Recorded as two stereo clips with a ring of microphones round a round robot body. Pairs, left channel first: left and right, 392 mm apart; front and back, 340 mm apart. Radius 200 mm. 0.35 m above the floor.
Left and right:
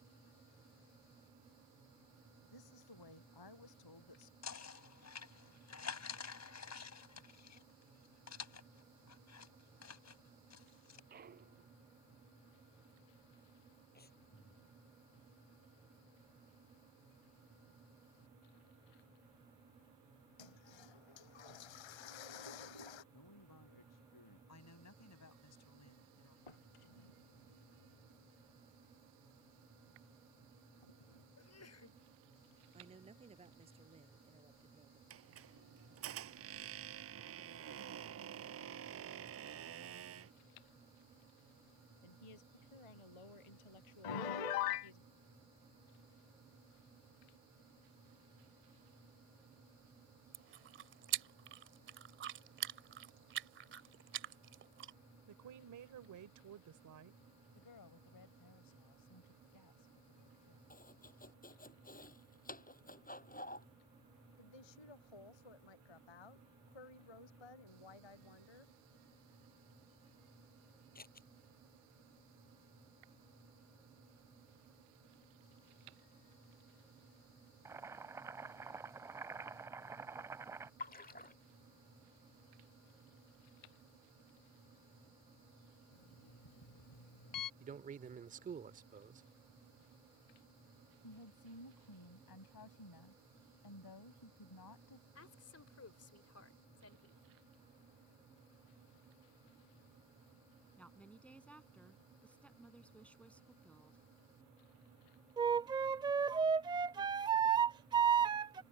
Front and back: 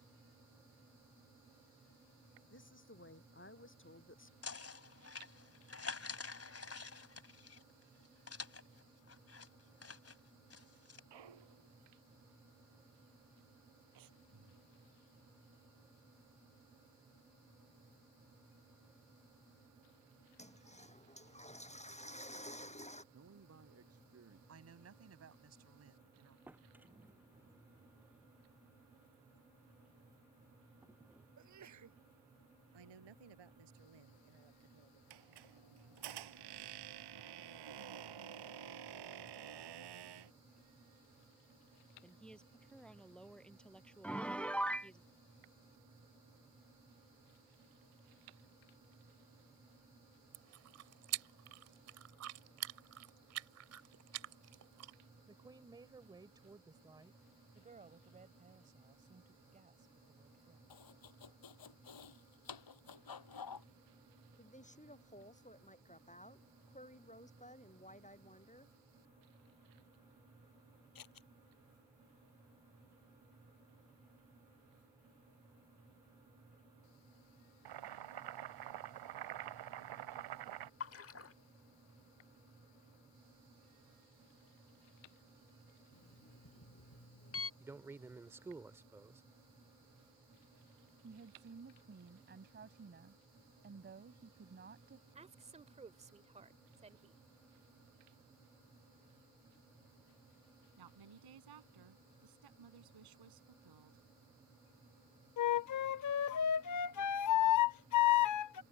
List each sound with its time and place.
2.5 s a woman speaking: 55° left
4.4 s knocking: 45° left
11.1 s a clunk: 160° right
13.9 s breathing: 155° left
20.4 s a toilet flushing: 70° left
23.1 s a man speaking: 135° left
24.5 s a woman speaking: 135° left
26.5 s a drawer: 95° left
31.4 s a sneeze: 145° left
32.7 s a woman speaking: 165° right
35.1 s a squeak: 145° right
42.0 s a woman speaking: 85° left
44.0 s a piano: 85° left
50.3 s chewing: 145° right
55.3 s a woman speaking: 105° right
57.5 s a woman speaking: 115° left
60.7 s chopping: 20° left
64.4 s a woman speaking: 70° left
71.0 s scissors: 20° left
77.7 s boiling: 175° right
80.8 s a splash: 30° left
85.9 s an alarm clock: 50° left
87.6 s a man speaking: 110° right
91.0 s a woman speaking: 120° left
95.2 s a woman speaking: 120° left
100.8 s a woman speaking: 175° left
105.4 s a flute: 15° right